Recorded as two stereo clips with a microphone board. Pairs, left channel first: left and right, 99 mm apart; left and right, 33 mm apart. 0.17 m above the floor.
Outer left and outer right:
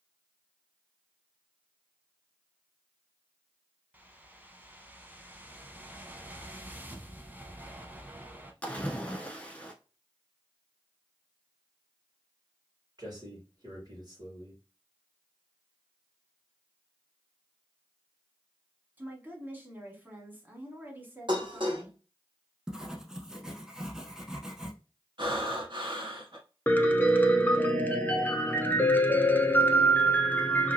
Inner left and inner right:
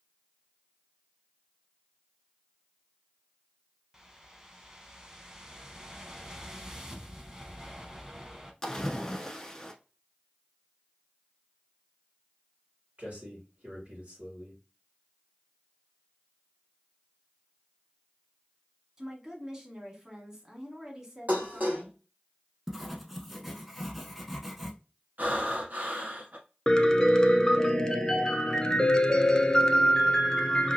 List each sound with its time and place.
3.9 s a whoosh: 20° right (ahead or behind), 0.7 m
8.6 s a splash: 15° left (ahead or behind), 0.7 m
13.0 s a man speaking: 40° right (ahead or behind), 2 m
19.0 s a woman speaking: 20° right (ahead or behind), 1.2 m
21.3 s dishes clattering: 55° right (ahead or behind), 1.7 m
22.7 s writing: 5° right (ahead or behind), 0.7 m
25.2 s breathing: 55° right (ahead or behind), 1.0 m
26.7 s a piano: 20° left (ahead or behind), 0.5 m